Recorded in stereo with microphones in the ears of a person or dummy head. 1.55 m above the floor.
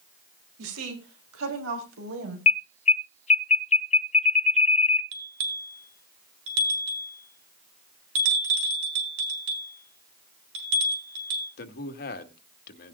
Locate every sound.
0.6 s a woman speaking: 85° right, 3.5 m; by 2.4 s 75° right (ahead or behind), 5 m
2.5 s an alarm: 35° left (ahead or behind), 0.7 m
5.1 s a bell: 65° right (ahead or behind), 3 m
11.6 s a man speaking: 50° left (ahead or behind), 1.8 m